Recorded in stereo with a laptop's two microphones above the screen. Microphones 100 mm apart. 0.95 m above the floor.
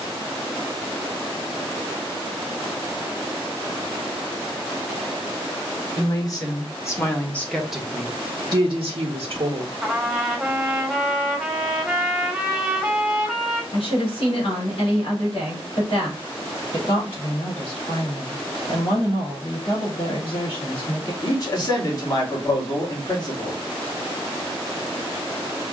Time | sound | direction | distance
6.0 | a woman speaking | 40° left (ahead or behind) | 1.3 m
9.8 | a trumpet | 5° right (ahead or behind) | 1.1 m
13.7 | a woman speaking | 65° left (ahead or behind) | 2 m
16.7 | a woman speaking | 65° left (ahead or behind) | 2 m
21.2 | a man speaking | 40° left (ahead or behind) | 1.9 m